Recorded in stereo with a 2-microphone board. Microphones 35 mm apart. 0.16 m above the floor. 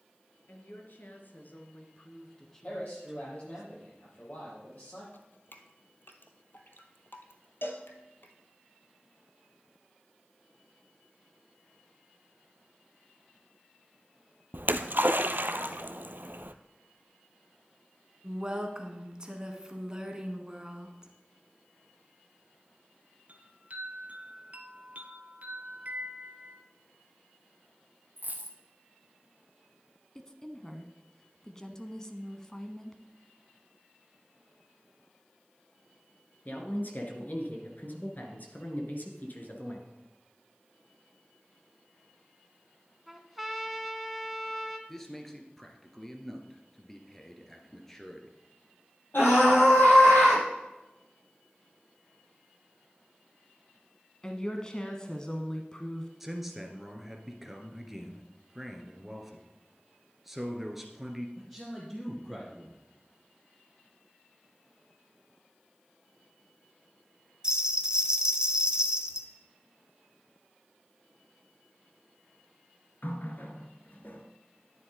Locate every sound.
0.5 s a woman speaking: 65° left (ahead or behind), 2.5 m; by 3.6 s 15° right (ahead or behind), 2 m
2.6 s a man speaking: 45° left (ahead or behind), 7 m
5.1 s dripping: 65° left (ahead or behind), 1.1 m
7.6 s a cowbell: 70° left (ahead or behind), 1.9 m
14.5 s a splash: 65° right (ahead or behind), 0.7 m
18.2 s a woman speaking: 20° right (ahead or behind), 1.8 m
23.3 s a chime: 40° right (ahead or behind), 1.4 m
28.2 s a dropped coin: 50° right (ahead or behind), 1.6 m
30.1 s a woman speaking: 20° left (ahead or behind), 1.0 m
36.5 s a man speaking: 55° left (ahead or behind), 2.5 m
43.1 s a trumpet: centre (ahead or behind), 1.1 m
44.9 s a man speaking: 10° left (ahead or behind), 2 m
49.1 s a scream: 75° left (ahead or behind), 6.5 m
54.2 s a woman speaking: 20° left (ahead or behind), 1.1 m
56.2 s a man speaking: 5° right (ahead or behind), 2 m
61.4 s a man speaking: 10° left (ahead or behind), 2 m
67.4 s a bell: 20° right (ahead or behind), 0.9 m
73.0 s a running tap: 60° left (ahead or behind), 1.7 m